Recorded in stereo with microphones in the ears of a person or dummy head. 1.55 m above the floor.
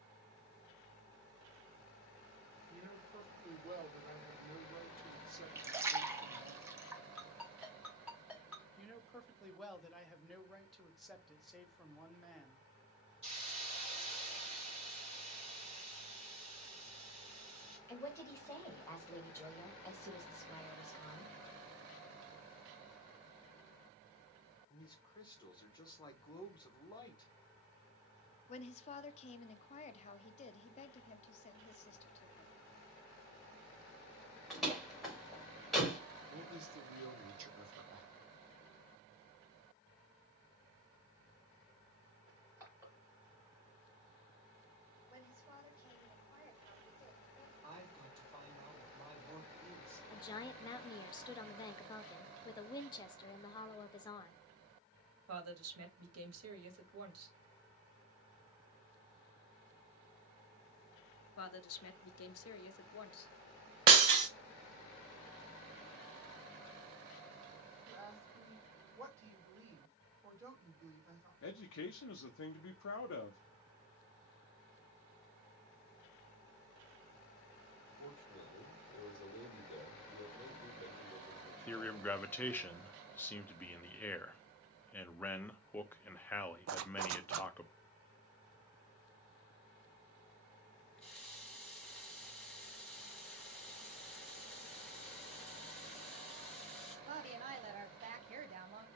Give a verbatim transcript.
You know perfectly well that I have no right to accept your safety. You know perfectly well that I have no right to accept it save from one man. And what did he say? Asked Lady Julia, as soon as the squire was gone. These crystals are just like globes of light. When his father came and inquired how he did, he begged of him to send his sister to him. What was the real nature of her act? When his father came and inquired how he did, he begged... I've got to find out what my work is. A giant mountaineer stood on the bank above him, with a Winchester in the hollow of his arm. Father De Smet became serious at once. Father De Smet became serious at once. You ask me, what do you believe, or don't you believe at all? Education is a thing to be proud of. Fortunately, there was a lady there who had lately been delivered of a child. Theory of gravitation seemed to be in the air, and Wren, Hook, and Hallie had many a talk about. Bobby and I let our back hair down long.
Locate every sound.
2.7 s a man speaking: 40° right (ahead or behind), 1.7 m
5.5 s a splash: 10° right (ahead or behind), 0.5 m
7.2 s a ringtone: 5° right (ahead or behind), 2 m
8.8 s a man speaking: 5° left (ahead or behind), 0.9 m
13.2 s a hiss: 30° right (ahead or behind), 3 m
17.9 s a woman speaking: 15° left (ahead or behind), 1.5 m
24.7 s a man speaking: 25° left (ahead or behind), 1.1 m
28.5 s a woman speaking: 35° left (ahead or behind), 0.6 m
34.5 s a door slam: 5° left (ahead or behind), 1.9 m
36.3 s a man speaking: 70° right (ahead or behind), 1.2 m
42.3 s crushing: 10° right (ahead or behind), 3 m
45.1 s a woman speaking: 5° right (ahead or behind), 3 m
47.6 s a man speaking: 25° right (ahead or behind), 3 m
50.1 s a woman speaking: 20° left (ahead or behind), 0.6 m
55.3 s a woman speaking: 85° right, 1.4 m
61.4 s a woman speaking: 75° left (ahead or behind), 0.7 m
63.9 s breaking glass: 25° right (ahead or behind), 0.7 m
67.9 s a woman speaking: 15° right (ahead or behind), 3 m
71.4 s a man speaking: 70° left (ahead or behind), 0.6 m
78.0 s a man speaking: 25° right (ahead or behind), 3 m
81.7 s a man speaking: 10° left (ahead or behind), 0.5 m
86.7 s a zipper: 80° right, 0.6 m
91.0 s a running tap: 5° left (ahead or behind), 0.5 m
97.1 s a woman speaking: 40° right (ahead or behind), 0.6 m